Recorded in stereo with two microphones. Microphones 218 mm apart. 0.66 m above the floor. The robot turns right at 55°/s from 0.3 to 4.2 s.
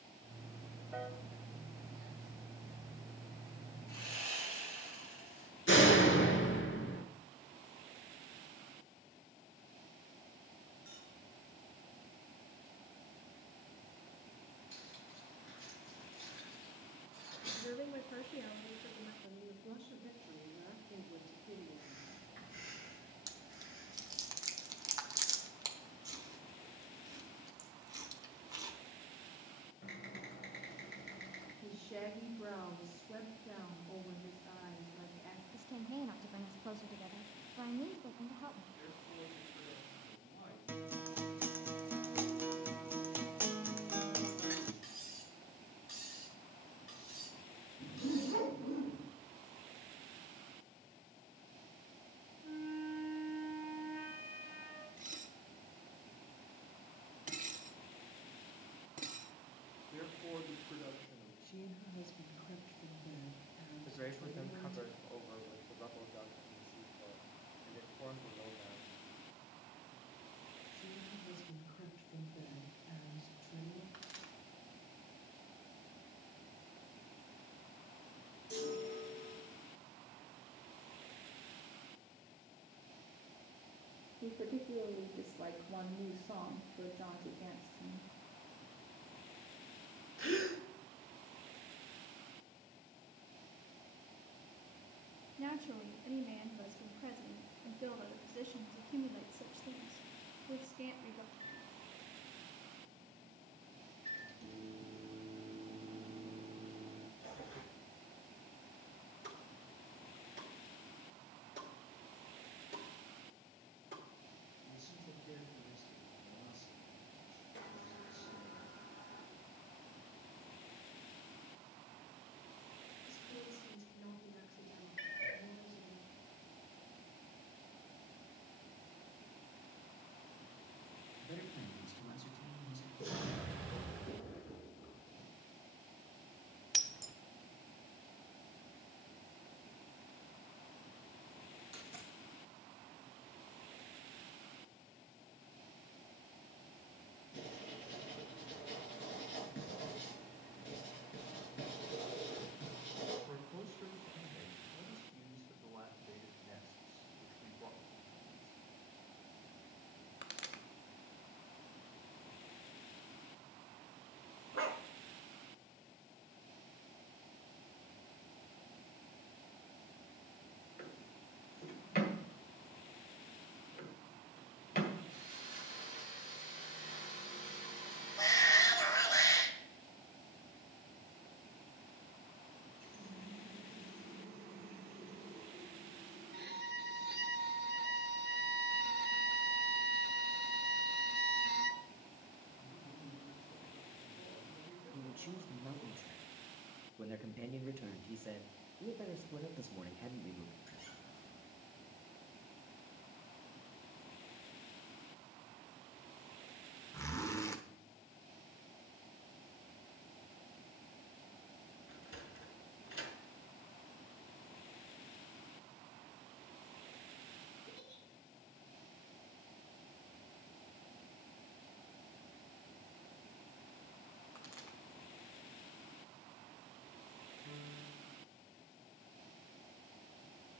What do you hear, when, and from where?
0.9 s a piano: 5° right (ahead or behind), 1.5 m; by 1.2 s 20° right (ahead or behind), 1.5 m
3.9 s sawing: 15° left (ahead or behind), 4 m; by 5.5 s 35° left (ahead or behind), 4 m
5.7 s a door slam: 60° left (ahead or behind), 1.2 m
10.8 s a clink: 85° left, 5.5 m
14.7 s cutlery clinking: 65° left (ahead or behind), 6.5 m
17.5 s a woman speaking: 45° left (ahead or behind), 0.8 m
19.2 s a woman speaking: 50° right (ahead or behind), 1.5 m
21.8 s breathing: 65° left (ahead or behind), 6.5 m
23.3 s chewing: 15° right (ahead or behind), 1.1 m
29.8 s typing on a keyboard: 50° left (ahead or behind), 2.5 m
31.6 s a woman speaking: centre (ahead or behind), 1.6 m
35.5 s a woman speaking: 15° right (ahead or behind), 0.7 m
38.8 s a man speaking: 55° left (ahead or behind), 6 m
40.7 s a guitar: 10° right (ahead or behind), 0.6 m
44.8 s cutlery clinking: 80° left, 5 m
47.8 s a dog barking: 80° left, 1.9 m
52.4 s a flute: 45° right (ahead or behind), 2 m
55.0 s dishes clattering: 35° right (ahead or behind), 0.6 m
59.9 s a man speaking: 10° right (ahead or behind), 1.5 m
61.4 s a woman speaking: 45° left (ahead or behind), 1.1 m
63.9 s a man speaking: 10° left (ahead or behind), 1.4 m
70.7 s a woman speaking: 45° left (ahead or behind), 2.5 m
73.9 s a pop: 60° right (ahead or behind), 2.5 m
78.5 s a chime: 50° left (ahead or behind), 6.5 m
84.2 s a woman speaking: 30° right (ahead or behind), 1.0 m
90.2 s a gasp: 75° left (ahead or behind), 1.4 m
95.4 s a woman speaking: 35° right (ahead or behind), 1.2 m
101.3 s a microwave: 30° right (ahead or behind), 0.6 m
107.2 s tearing paper: 85° left, 4.5 m
109.2 s a pop: 55° right (ahead or behind), 2.5 m
114.7 s a man speaking: 55° left (ahead or behind), 7 m
117.5 s a sliding door: 60° left (ahead or behind), 4 m
123.0 s a woman speaking: 70° left (ahead or behind), 3 m
125.0 s a cat meowing: 65° left (ahead or behind), 0.9 m
131.2 s a man speaking: 55° left (ahead or behind), 2 m
133.0 s an explosion: 75° left (ahead or behind), 4.5 m
136.7 s breaking glass: centre (ahead or behind), 0.5 m
141.7 s a dropped coin: 30° right (ahead or behind), 3 m
147.3 s writing: 55° left (ahead or behind), 4 m
153.3 s a man speaking: 15° right (ahead or behind), 3 m
160.2 s a pop: 55° left (ahead or behind), 0.9 m
164.5 s a dog barking: 75° right (ahead or behind), 0.9 m
170.8 s a drawer: 45° left (ahead or behind), 2 m
175.1 s sawing: 40° left (ahead or behind), 4.5 m
178.2 s a shout: 15° left (ahead or behind), 1.4 m
182.8 s a running tap: 45° right (ahead or behind), 2.5 m
186.3 s a violin: 50° right (ahead or behind), 0.8 m
192.6 s a man speaking: 50° left (ahead or behind), 6 m
194.9 s a man speaking: 10° right (ahead or behind), 0.9 m
200.7 s a squeak: 75° left (ahead or behind), 6.5 m
206.9 s a zipper: 15° left (ahead or behind), 1.0 m
211.9 s a sliding door: 80° left, 1.8 m
217.7 s a giggle: 50° left (ahead or behind), 2.5 m
224.3 s a pop: 10° left (ahead or behind), 2.5 m
227.4 s a piano: 55° right (ahead or behind), 1.6 m